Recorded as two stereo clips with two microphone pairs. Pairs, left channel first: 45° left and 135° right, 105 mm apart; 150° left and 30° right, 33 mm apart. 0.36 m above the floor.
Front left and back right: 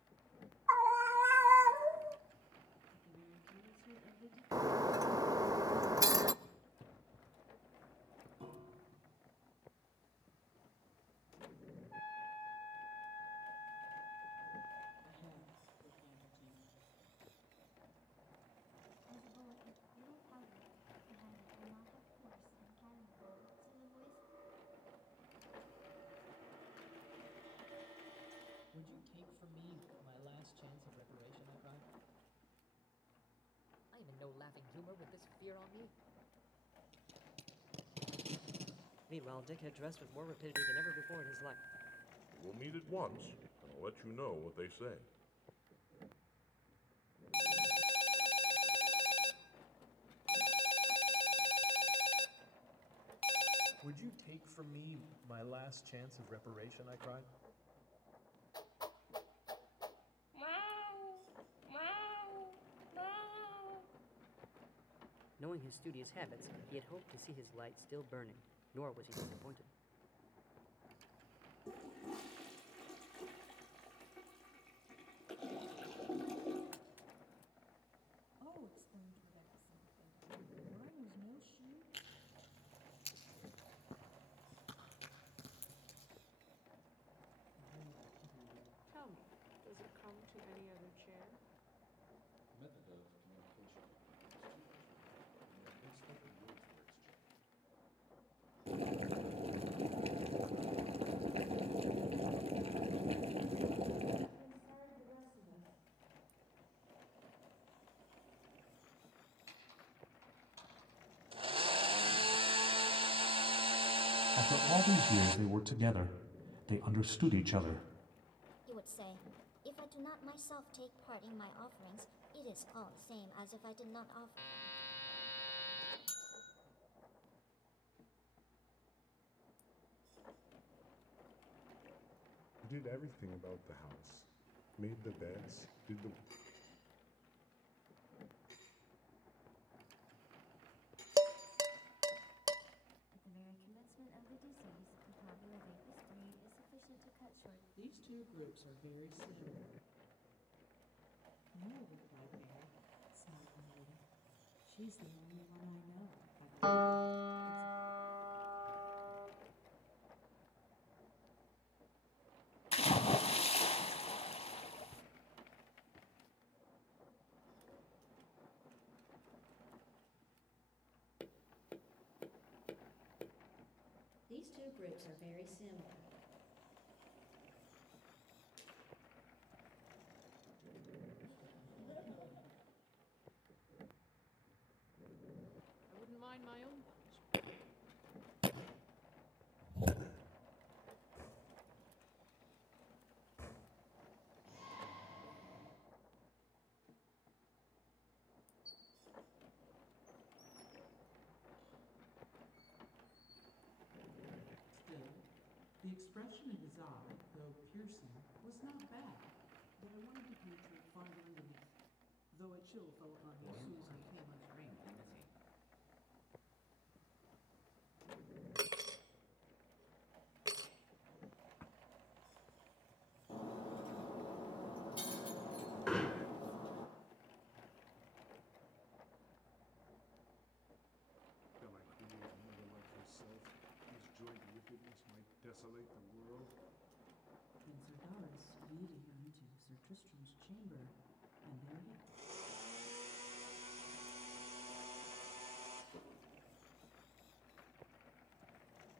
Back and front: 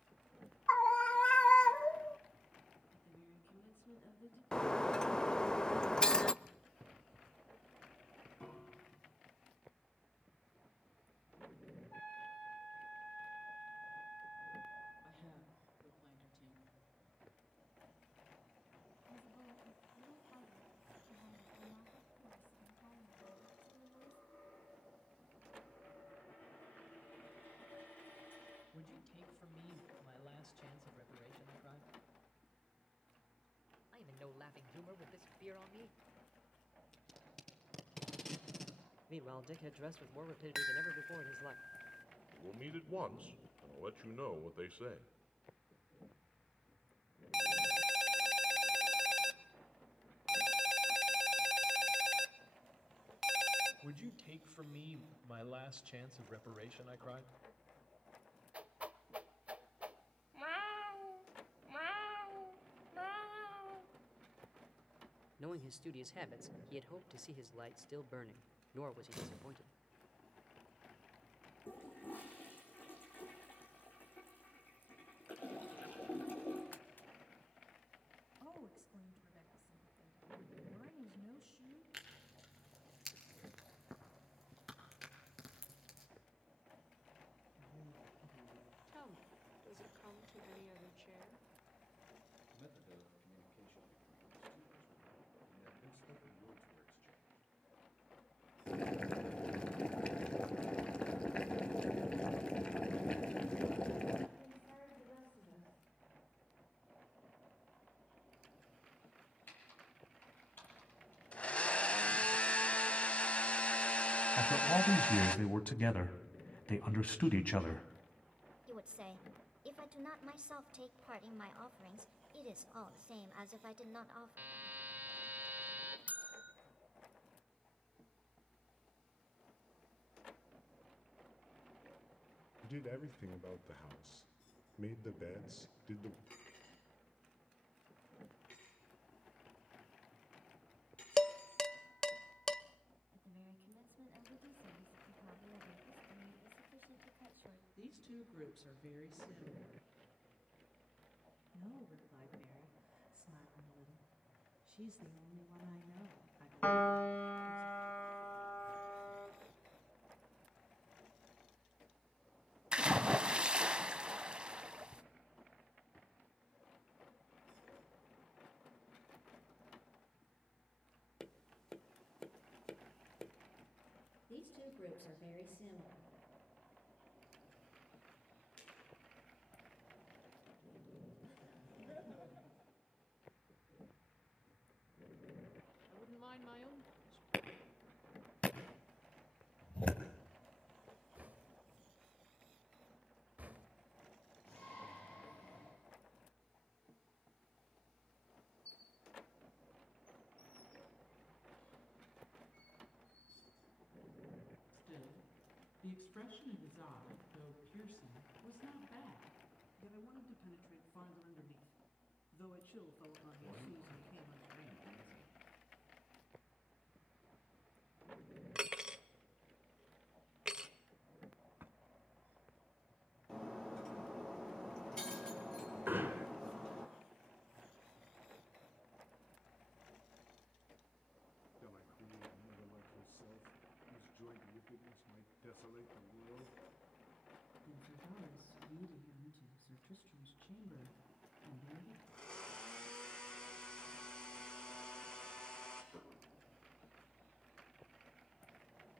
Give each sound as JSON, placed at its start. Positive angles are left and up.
{"t": 0.7, "sound": "a scream", "azimuth_deg": 175, "distance_m": 1.0}
{"t": 2.9, "sound": "a woman speaking", "azimuth_deg": 145, "distance_m": 5.0}
{"t": 4.5, "sound": "breaking glass", "azimuth_deg": -160, "distance_m": 0.6}
{"t": 6.4, "sound": "footsteps", "azimuth_deg": 70, "distance_m": 5.5}
{"t": 8.4, "sound": "a piano", "azimuth_deg": -160, "distance_m": 2.5}
{"t": 11.9, "sound": "a trumpet", "azimuth_deg": 120, "distance_m": 9.5}
{"t": 15.0, "sound": "a woman speaking", "azimuth_deg": 60, "distance_m": 6.0}
{"t": 19.1, "sound": "a woman speaking", "azimuth_deg": 145, "distance_m": 3.5}
{"t": 23.2, "sound": "a dropped coin", "azimuth_deg": 160, "distance_m": 7.5}
{"t": 28.7, "sound": "a man speaking", "azimuth_deg": -140, "distance_m": 2.5}
{"t": 33.9, "sound": "a man speaking", "azimuth_deg": 20, "distance_m": 1.2}
{"t": 36.9, "sound": "tape being pulled", "azimuth_deg": -130, "distance_m": 2.0}
{"t": 39.1, "sound": "a man speaking", "azimuth_deg": -40, "distance_m": 1.1}
{"t": 40.5, "sound": "a chime", "azimuth_deg": -95, "distance_m": 0.6}
{"t": 42.3, "sound": "a man speaking", "azimuth_deg": -10, "distance_m": 1.1}
{"t": 47.3, "sound": "a ringtone", "azimuth_deg": 50, "distance_m": 0.6}
{"t": 53.8, "sound": "a man speaking", "azimuth_deg": -85, "distance_m": 1.8}
{"t": 58.5, "sound": "a whoosh", "azimuth_deg": 5, "distance_m": 0.9}
{"t": 60.3, "sound": "a cat meowing", "azimuth_deg": 50, "distance_m": 1.1}
{"t": 65.4, "sound": "a man speaking", "azimuth_deg": 15, "distance_m": 0.8}
{"t": 69.1, "sound": "a camera shutter", "azimuth_deg": -100, "distance_m": 1.0}
{"t": 71.7, "sound": "a toilet flushing", "azimuth_deg": 130, "distance_m": 5.5}
{"t": 76.7, "sound": "crumpling", "azimuth_deg": 155, "distance_m": 1.4}
{"t": 78.4, "sound": "a woman speaking", "azimuth_deg": -115, "distance_m": 2.5}
{"t": 81.9, "sound": "tearing paper", "azimuth_deg": 60, "distance_m": 4.0}
{"t": 87.6, "sound": "a man speaking", "azimuth_deg": 150, "distance_m": 3.5}
{"t": 88.9, "sound": "a woman speaking", "azimuth_deg": -130, "distance_m": 1.4}
{"t": 92.5, "sound": "a man speaking", "azimuth_deg": 180, "distance_m": 6.0}
{"t": 98.7, "sound": "boiling", "azimuth_deg": -150, "distance_m": 1.5}
{"t": 104.4, "sound": "a woman speaking", "azimuth_deg": -170, "distance_m": 7.5}
{"t": 109.5, "sound": "typing on a keyboard", "azimuth_deg": 165, "distance_m": 6.0}
{"t": 111.3, "sound": "a blender", "azimuth_deg": -160, "distance_m": 0.8}
{"t": 114.4, "sound": "a man speaking", "azimuth_deg": -170, "distance_m": 2.5}
{"t": 118.7, "sound": "a woman speaking", "azimuth_deg": 20, "distance_m": 1.4}
{"t": 124.4, "sound": "a buzzer", "azimuth_deg": -20, "distance_m": 1.8}
{"t": 126.1, "sound": "a bell", "azimuth_deg": 15, "distance_m": 1.5}
{"t": 132.6, "sound": "a man speaking", "azimuth_deg": 75, "distance_m": 1.0}
{"t": 136.3, "sound": "cutlery clinking", "azimuth_deg": 100, "distance_m": 7.0}
{"t": 141.2, "sound": "dishes clattering", "azimuth_deg": -155, "distance_m": 0.8}
{"t": 143.1, "sound": "a woman speaking", "azimuth_deg": -20, "distance_m": 3.0}
{"t": 147.8, "sound": "a woman speaking", "azimuth_deg": 70, "distance_m": 5.5}
{"t": 151.5, "sound": "a woman speaking", "azimuth_deg": 45, "distance_m": 4.5}
{"t": 156.6, "sound": "a piano", "azimuth_deg": -175, "distance_m": 1.9}
{"t": 162.7, "sound": "a splash", "azimuth_deg": 30, "distance_m": 0.9}
{"t": 165.9, "sound": "a drawer", "azimuth_deg": 105, "distance_m": 9.0}
{"t": 171.2, "sound": "tapping", "azimuth_deg": 105, "distance_m": 0.9}
{"t": 174.3, "sound": "a woman speaking", "azimuth_deg": 135, "distance_m": 8.5}
{"t": 178.6, "sound": "crushing", "azimuth_deg": 95, "distance_m": 6.0}
{"t": 181.2, "sound": "laughter", "azimuth_deg": 75, "distance_m": 3.0}
{"t": 185.9, "sound": "a woman speaking", "azimuth_deg": 130, "distance_m": 0.8}
{"t": 187.3, "sound": "a clap", "azimuth_deg": -165, "distance_m": 1.8}
{"t": 191.2, "sound": "knocking", "azimuth_deg": -15, "distance_m": 1.0}
{"t": 194.4, "sound": "a shout", "azimuth_deg": 150, "distance_m": 10.0}
{"t": 198.7, "sound": "a squeak", "azimuth_deg": -165, "distance_m": 7.0}
{"t": 204.7, "sound": "a woman speaking", "azimuth_deg": 105, "distance_m": 6.0}
{"t": 209.8, "sound": "a man speaking", "azimuth_deg": 175, "distance_m": 4.0}
{"t": 213.4, "sound": "a man speaking", "azimuth_deg": 115, "distance_m": 7.5}
{"t": 218.6, "sound": "cutlery clinking", "azimuth_deg": -95, "distance_m": 0.9}
{"t": 221.6, "sound": "a drawer", "azimuth_deg": -25, "distance_m": 0.9}
{"t": 223.3, "sound": "breaking glass", "azimuth_deg": 80, "distance_m": 6.0}
{"t": 225.9, "sound": "hammering", "azimuth_deg": -40, "distance_m": 4.5}
{"t": 231.6, "sound": "a man speaking", "azimuth_deg": 135, "distance_m": 3.5}
{"t": 237.7, "sound": "a woman speaking", "azimuth_deg": 110, "distance_m": 4.5}
{"t": 242.1, "sound": "a blender", "azimuth_deg": -150, "distance_m": 5.0}
{"t": 245.9, "sound": "dishes clattering", "azimuth_deg": 55, "distance_m": 3.0}